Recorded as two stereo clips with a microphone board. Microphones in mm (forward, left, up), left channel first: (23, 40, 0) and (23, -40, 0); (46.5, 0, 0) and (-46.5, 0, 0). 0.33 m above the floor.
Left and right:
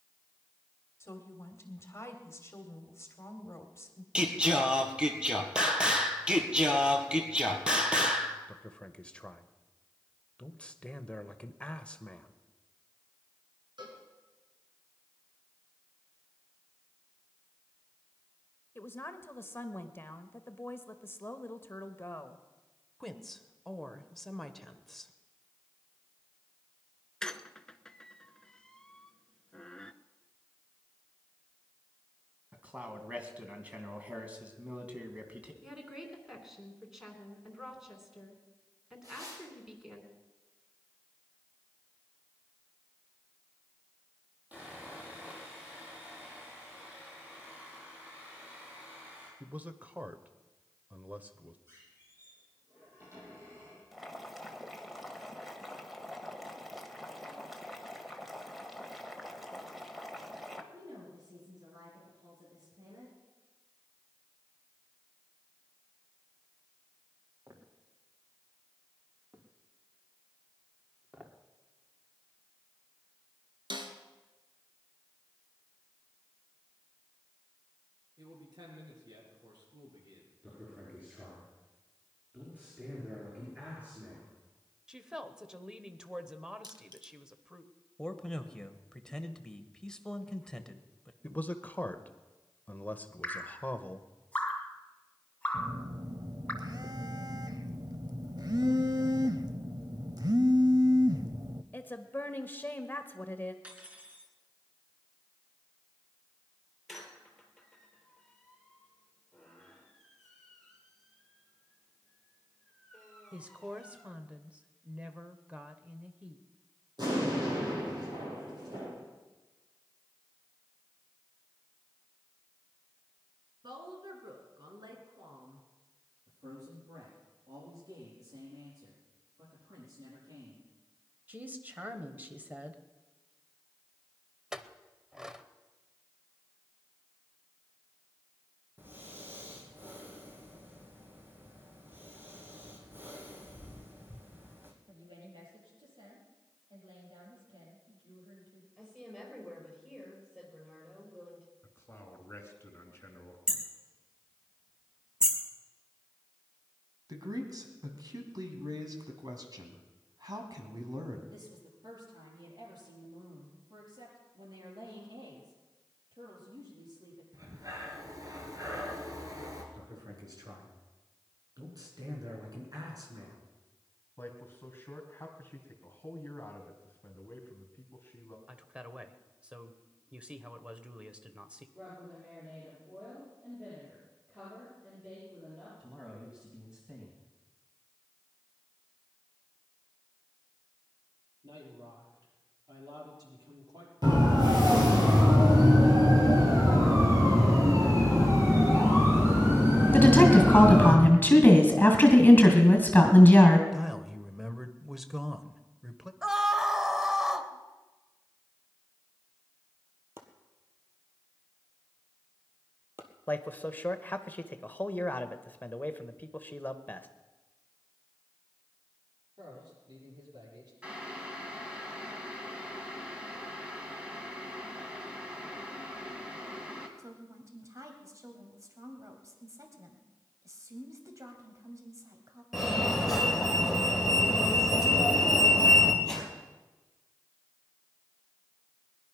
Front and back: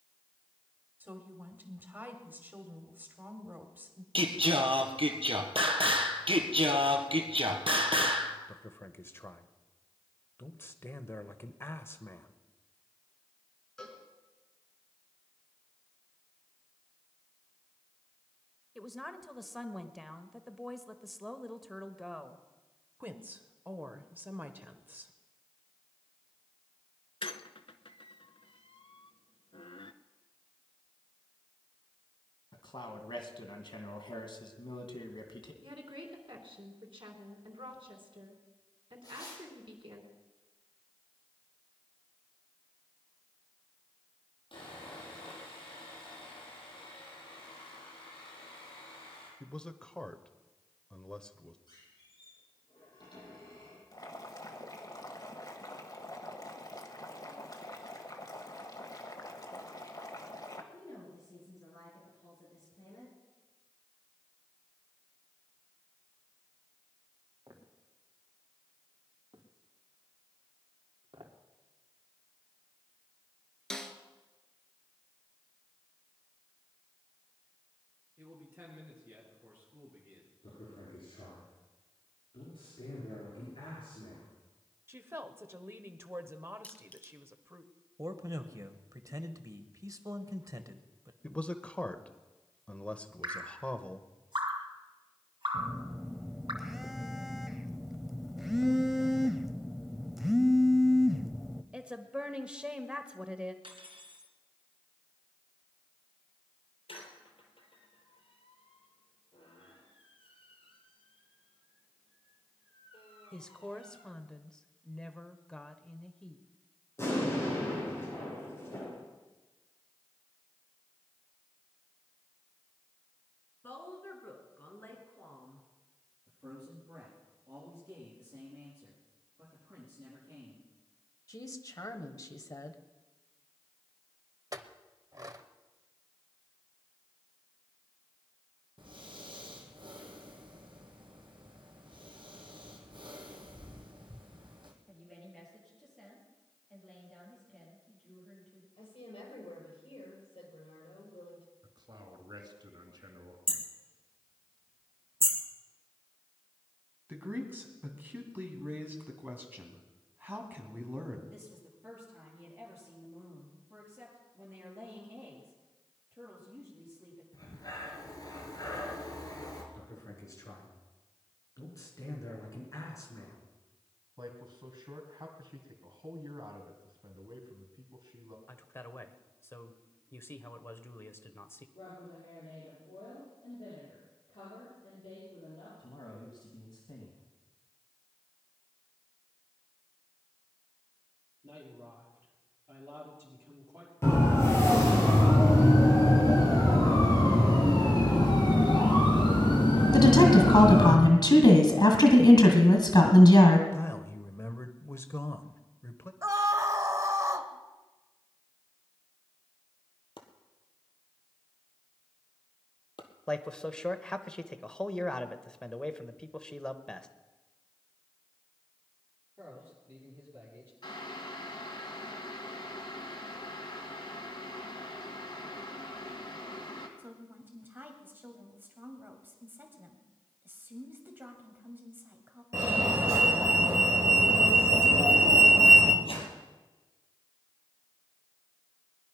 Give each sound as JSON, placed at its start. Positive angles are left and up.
{"t": 1.0, "sound": "a woman speaking", "azimuth_deg": 120, "distance_m": 1.7}
{"t": 4.2, "sound": "singing", "azimuth_deg": -170, "distance_m": 1.7}
{"t": 8.5, "sound": "a man speaking", "azimuth_deg": 30, "distance_m": 0.9}
{"t": 13.8, "sound": "a cowbell", "azimuth_deg": -85, "distance_m": 3.5}
{"t": 18.8, "sound": "a woman speaking", "azimuth_deg": 90, "distance_m": 1.0}
{"t": 23.0, "sound": "a woman speaking", "azimuth_deg": 170, "distance_m": 0.9}
{"t": 27.2, "sound": "a squeak", "azimuth_deg": 10, "distance_m": 0.7}
{"t": 32.5, "sound": "a man speaking", "azimuth_deg": -20, "distance_m": 2.0}
{"t": 35.6, "sound": "a woman speaking", "azimuth_deg": -175, "distance_m": 3.0}
{"t": 39.0, "sound": "tearing paper", "azimuth_deg": -45, "distance_m": 5.5}
{"t": 44.5, "sound": "sawing", "azimuth_deg": -20, "distance_m": 6.0}
{"t": 49.4, "sound": "a man speaking", "azimuth_deg": -65, "distance_m": 0.9}
{"t": 51.7, "sound": "a squeak", "azimuth_deg": -35, "distance_m": 9.5}
{"t": 53.9, "sound": "boiling", "azimuth_deg": 0, "distance_m": 1.5}
{"t": 60.7, "sound": "a woman speaking", "azimuth_deg": -50, "distance_m": 5.0}
{"t": 67.5, "sound": "footsteps", "azimuth_deg": -135, "distance_m": 3.5}
{"t": 73.7, "sound": "a snare drum", "azimuth_deg": -85, "distance_m": 1.7}
{"t": 78.2, "sound": "a man speaking", "azimuth_deg": -115, "distance_m": 5.5}
{"t": 80.4, "sound": "a man speaking", "azimuth_deg": -15, "distance_m": 6.0}
{"t": 84.9, "sound": "a woman speaking", "azimuth_deg": -160, "distance_m": 0.9}
{"t": 86.6, "sound": "crushing", "azimuth_deg": -75, "distance_m": 1.1}
{"t": 88.0, "sound": "a man speaking", "azimuth_deg": 165, "distance_m": 1.1}
{"t": 91.2, "sound": "a man speaking", "azimuth_deg": 55, "distance_m": 0.9}
{"t": 93.2, "sound": "dripping", "azimuth_deg": 160, "distance_m": 1.5}
{"t": 95.5, "sound": "a phone buzzing", "azimuth_deg": -95, "distance_m": 0.6}
{"t": 101.7, "sound": "a woman speaking", "azimuth_deg": 115, "distance_m": 1.2}
{"t": 103.6, "sound": "cutlery clinking", "azimuth_deg": -165, "distance_m": 2.5}
{"t": 106.9, "sound": "a squeak", "azimuth_deg": 0, "distance_m": 3.5}
{"t": 113.3, "sound": "a woman speaking", "azimuth_deg": -65, "distance_m": 1.0}
{"t": 117.0, "sound": "an explosion", "azimuth_deg": -60, "distance_m": 10.0}
{"t": 123.6, "sound": "a woman speaking", "azimuth_deg": -70, "distance_m": 3.5}
{"t": 126.3, "sound": "a man speaking", "azimuth_deg": -115, "distance_m": 6.5}
{"t": 131.3, "sound": "a woman speaking", "azimuth_deg": -30, "distance_m": 1.2}
{"t": 134.5, "sound": "a clink", "azimuth_deg": -165, "distance_m": 0.8}
{"t": 138.8, "sound": "breathing", "azimuth_deg": -155, "distance_m": 3.0}
{"t": 144.9, "sound": "a woman speaking", "azimuth_deg": -90, "distance_m": 8.0}
{"t": 148.8, "sound": "a woman speaking", "azimuth_deg": -10, "distance_m": 6.5}
{"t": 151.6, "sound": "a man speaking", "azimuth_deg": 150, "distance_m": 3.0}
{"t": 153.5, "sound": "hammering", "azimuth_deg": -170, "distance_m": 2.5}
{"t": 157.1, "sound": "a man speaking", "azimuth_deg": -115, "distance_m": 2.5}
{"t": 161.3, "sound": "a woman speaking", "azimuth_deg": -110, "distance_m": 8.0}
{"t": 167.3, "sound": "breathing", "azimuth_deg": -45, "distance_m": 3.0}
{"t": 169.7, "sound": "a man speaking", "azimuth_deg": -55, "distance_m": 5.0}
{"t": 174.2, "sound": "a man speaking", "azimuth_deg": 140, "distance_m": 2.5}
{"t": 178.5, "sound": "a man speaking", "azimuth_deg": -30, "distance_m": 1.0}
{"t": 181.8, "sound": "a woman speaking", "azimuth_deg": -20, "distance_m": 8.0}
{"t": 185.8, "sound": "a man speaking", "azimuth_deg": -15, "distance_m": 2.0}
{"t": 191.4, "sound": "a man speaking", "azimuth_deg": -115, "distance_m": 7.0}
{"t": 194.0, "sound": "a siren", "azimuth_deg": -60, "distance_m": 6.0}
{"t": 199.9, "sound": "a woman speaking", "azimuth_deg": 25, "distance_m": 2.5}
{"t": 203.7, "sound": "a man speaking", "azimuth_deg": -10, "distance_m": 0.9}
{"t": 206.2, "sound": "a scream", "azimuth_deg": -170, "distance_m": 1.2}
{"t": 210.2, "sound": "chopping", "azimuth_deg": -30, "distance_m": 1.6}
{"t": 213.3, "sound": "a man speaking", "azimuth_deg": 70, "distance_m": 0.9}
{"t": 219.4, "sound": "a man speaking", "azimuth_deg": -115, "distance_m": 8.0}
{"t": 220.8, "sound": "boiling", "azimuth_deg": -15, "distance_m": 2.5}
{"t": 227.0, "sound": "a woman speaking", "azimuth_deg": -120, "distance_m": 2.0}
{"t": 232.5, "sound": "a fire alarm", "azimuth_deg": -175, "distance_m": 2.5}
{"t": 236.0, "sound": "a whoosh", "azimuth_deg": 0, "distance_m": 4.5}